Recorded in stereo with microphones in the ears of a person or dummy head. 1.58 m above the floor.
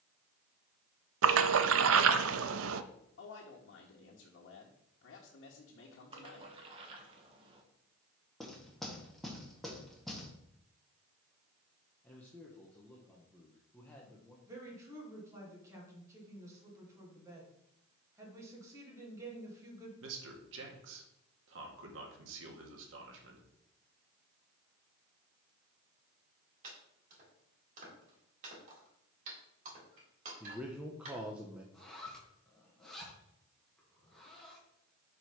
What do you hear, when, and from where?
1.2 s a splash: 85° right, 0.5 m
3.2 s a man speaking: 70° left (ahead or behind), 1.4 m
6.1 s a splash: 35° right (ahead or behind), 1.1 m
8.4 s knocking: centre (ahead or behind), 1.7 m
12.0 s a man speaking: 10° left (ahead or behind), 1.1 m
14.5 s a woman speaking: 20° right (ahead or behind), 3 m
20.0 s a man speaking: 75° right (ahead or behind), 2 m
26.6 s chopping: 45° right (ahead or behind), 3.5 m
30.4 s a man speaking: 10° right (ahead or behind), 0.8 m
31.7 s a zipper: centre (ahead or behind), 2.0 m